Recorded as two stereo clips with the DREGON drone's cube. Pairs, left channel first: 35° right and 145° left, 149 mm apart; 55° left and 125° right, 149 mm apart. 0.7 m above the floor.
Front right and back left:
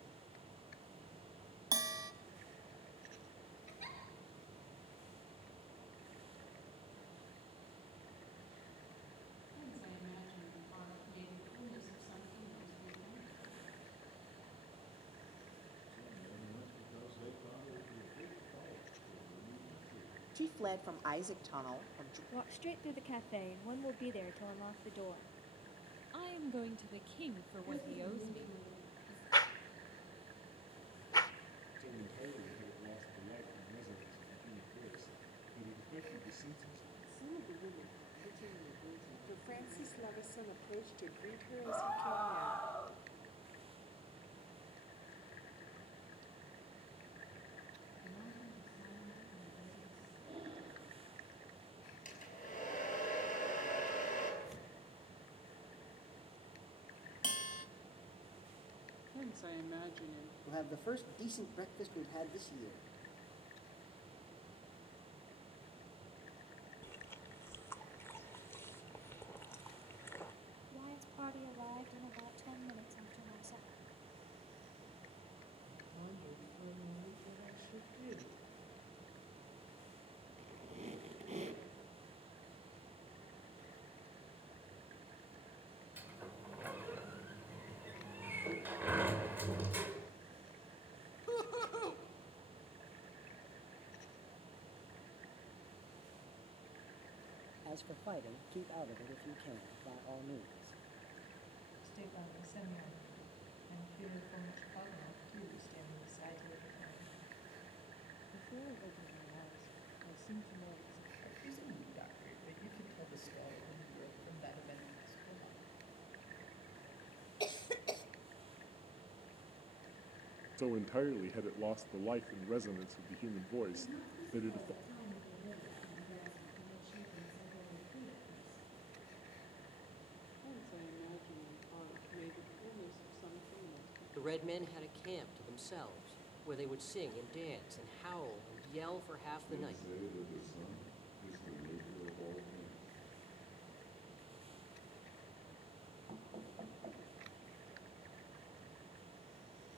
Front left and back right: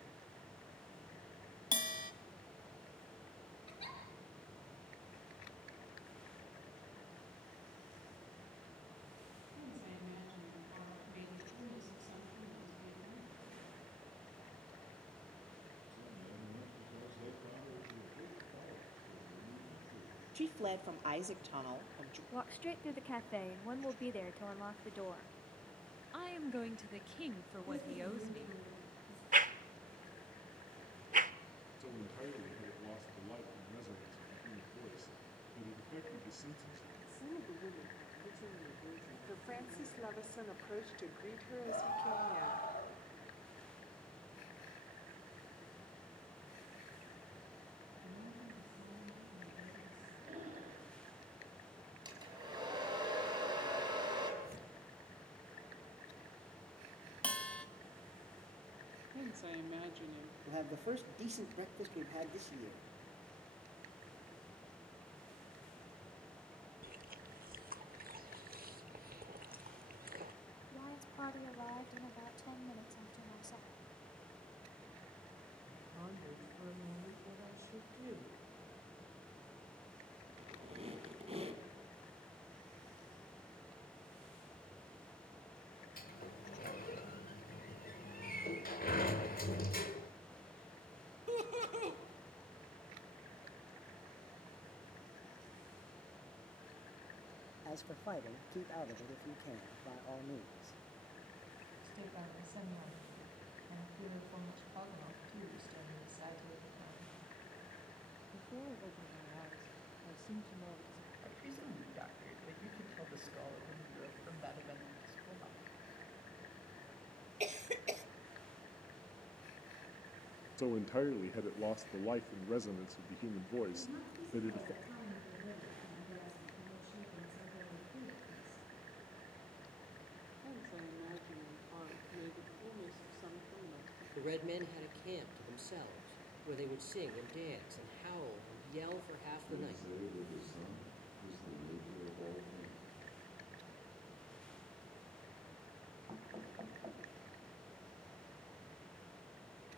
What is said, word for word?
She fled from Isaac Tunnel. Walk straight through the cafe. One will be there to unlock the door. I am going to the king for what he owes me. Someone told her he had lost the light and resonance of the human voice, but it affected the senses. Some of the women had particularly briefly, for Francis Leveson approached to greet her as he came near. Hence, I imagine him. We'll have the first decent breakfast we've had this year. Ryan's party arrived in about ten minutes after my supper. I wondered for a moment what I should do. As for fighting, keep out of it if you can, by all means. Stay by the seminar, and Peter won't call out too, standing beside her at the time. Before I opened my eyes, I seemed to notice a presumably doctor, but you could tell the skull in the work from that of a municipal So entirely had it lost the life and resonance of the human voice that it affected. The red men had a camp to themselves, where they would sing and dance and howl and yell for half the night. Say that the sun is the maker of all things.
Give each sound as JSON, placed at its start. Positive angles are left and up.
{"t": 1.7, "sound": "a bell", "azimuth_deg": 80, "distance_m": 1.1}
{"t": 3.7, "sound": "a giggle", "azimuth_deg": 5, "distance_m": 6.5}
{"t": 9.6, "sound": "a woman speaking", "azimuth_deg": -90, "distance_m": 7.0}
{"t": 15.9, "sound": "a man speaking", "azimuth_deg": -90, "distance_m": 7.5}
{"t": 20.4, "sound": "a woman speaking", "azimuth_deg": -155, "distance_m": 1.4}
{"t": 22.3, "sound": "a woman speaking", "azimuth_deg": -20, "distance_m": 0.8}
{"t": 26.1, "sound": "a woman speaking", "azimuth_deg": 150, "distance_m": 0.6}
{"t": 27.7, "sound": "a woman speaking", "azimuth_deg": -55, "distance_m": 6.5}
{"t": 29.3, "sound": "a whoosh", "azimuth_deg": -100, "distance_m": 0.6}
{"t": 31.8, "sound": "a man speaking", "azimuth_deg": 145, "distance_m": 5.0}
{"t": 37.0, "sound": "a woman speaking", "azimuth_deg": 120, "distance_m": 1.7}
{"t": 39.3, "sound": "a woman speaking", "azimuth_deg": -25, "distance_m": 1.5}
{"t": 41.6, "sound": "a scream", "azimuth_deg": 45, "distance_m": 3.0}
{"t": 48.0, "sound": "a woman speaking", "azimuth_deg": -95, "distance_m": 5.5}
{"t": 50.2, "sound": "breathing", "azimuth_deg": -160, "distance_m": 5.0}
{"t": 52.0, "sound": "a hair dryer", "azimuth_deg": -65, "distance_m": 5.5}
{"t": 54.4, "sound": "tearing paper", "azimuth_deg": -125, "distance_m": 8.0}
{"t": 57.2, "sound": "a bell", "azimuth_deg": -25, "distance_m": 1.6}
{"t": 59.1, "sound": "a woman speaking", "azimuth_deg": -160, "distance_m": 1.5}
{"t": 60.5, "sound": "a man speaking", "azimuth_deg": -90, "distance_m": 1.7}
{"t": 66.8, "sound": "chewing", "azimuth_deg": -110, "distance_m": 0.9}
{"t": 70.7, "sound": "a woman speaking", "azimuth_deg": 110, "distance_m": 1.6}
{"t": 75.7, "sound": "a woman speaking", "azimuth_deg": 165, "distance_m": 2.5}
{"t": 80.4, "sound": "a squeak", "azimuth_deg": -175, "distance_m": 2.5}
{"t": 86.0, "sound": "a sliding door", "azimuth_deg": 70, "distance_m": 1.6}
{"t": 91.3, "sound": "laughter", "azimuth_deg": -95, "distance_m": 2.5}
{"t": 97.7, "sound": "a man speaking", "azimuth_deg": 115, "distance_m": 0.7}
{"t": 101.8, "sound": "a woman speaking", "azimuth_deg": -70, "distance_m": 4.0}
{"t": 108.3, "sound": "a woman speaking", "azimuth_deg": -25, "distance_m": 0.8}
{"t": 111.2, "sound": "a man speaking", "azimuth_deg": -40, "distance_m": 3.0}
{"t": 117.4, "sound": "a cough", "azimuth_deg": -90, "distance_m": 1.2}
{"t": 120.6, "sound": "a man speaking", "azimuth_deg": 95, "distance_m": 0.7}
{"t": 123.7, "sound": "a woman speaking", "azimuth_deg": -50, "distance_m": 7.5}
{"t": 130.4, "sound": "a woman speaking", "azimuth_deg": -65, "distance_m": 1.8}
{"t": 134.2, "sound": "a man speaking", "azimuth_deg": -125, "distance_m": 1.6}
{"t": 139.5, "sound": "a man speaking", "azimuth_deg": -75, "distance_m": 10.0}
{"t": 146.1, "sound": "knocking", "azimuth_deg": 180, "distance_m": 4.0}